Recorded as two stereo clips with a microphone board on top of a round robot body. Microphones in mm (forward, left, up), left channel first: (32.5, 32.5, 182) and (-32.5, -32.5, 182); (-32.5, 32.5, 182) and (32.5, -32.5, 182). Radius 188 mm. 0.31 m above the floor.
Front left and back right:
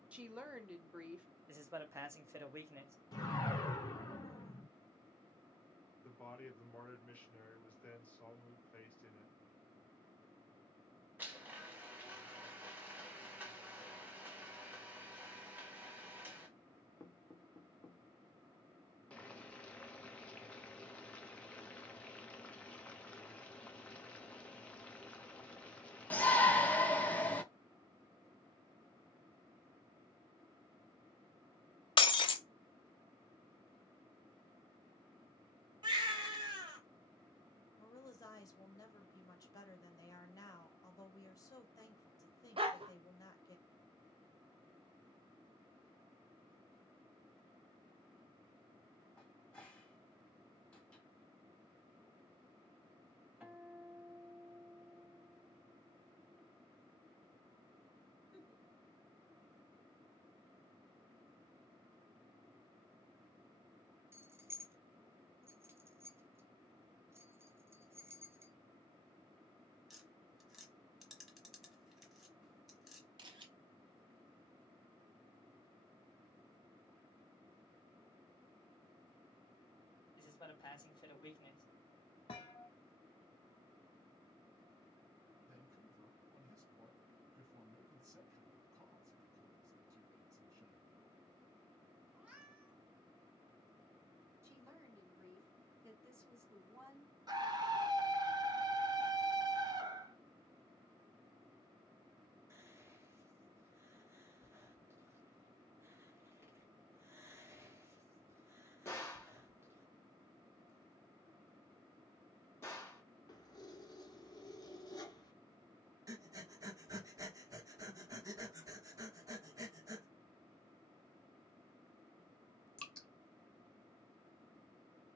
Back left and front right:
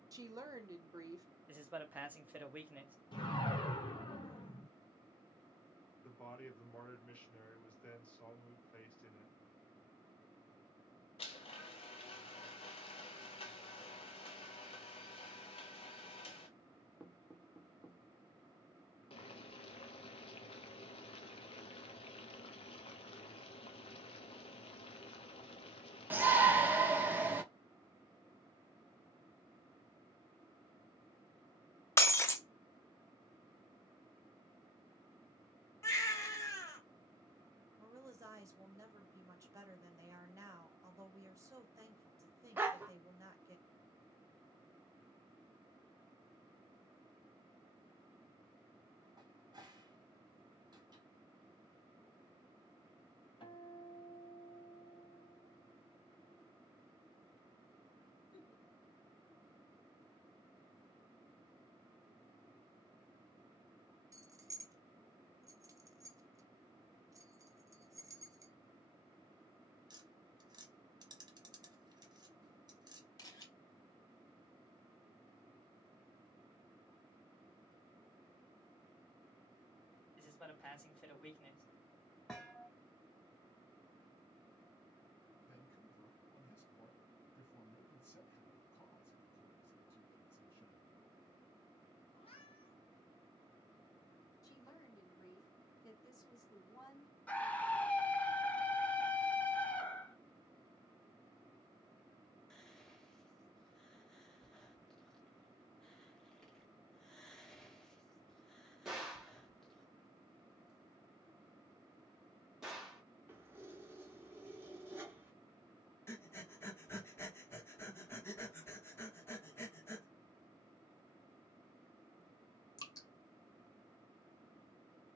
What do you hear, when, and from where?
0.1 s a woman speaking: 65° right, 1.0 m
1.5 s a man speaking: 100° right, 1.1 m
3.1 s a whoosh: 95° left, 0.8 m
6.0 s a man speaking: 85° left, 1.4 m
11.2 s a blender: 155° left, 0.6 m
17.0 s knocking: 15° left, 1.1 m
19.1 s boiling: 120° left, 0.5 m
26.1 s a shout: 5° right, 1.0 m
32.0 s breaking glass: 70° left, 0.6 m
35.8 s a baby crying: 170° right, 1.2 m
37.8 s a woman speaking: 5° left, 1.4 m
42.6 s a dog barking: 115° right, 0.7 m
49.2 s a cupboard door: 30° right, 1.5 m
53.4 s a guitar: 155° left, 1.9 m
58.3 s a giggle: 145° left, 2 m
64.1 s keys jangling: 85° right, 0.8 m
69.9 s tapping: 45° right, 1.3 m
73.2 s a camera shutter: 170° right, 0.8 m
80.2 s a man speaking: 45° left, 1.8 m
82.3 s a thud: 50° left, 0.8 m
85.5 s a man speaking: 170° right, 2 m
92.1 s a cat meowing: 145° left, 1.8 m
94.4 s a woman speaking: 170° left, 1.9 m
97.3 s a scream: 155° right, 1.2 m
102.5 s whispering: 150° right, 1.3 m
108.8 s a gunshot: 35° left, 1.6 m
113.3 s keys jangling: 15° left, 1.2 m
116.1 s breathing: 170° right, 1.0 m
122.8 s dripping: 125° left, 1.4 m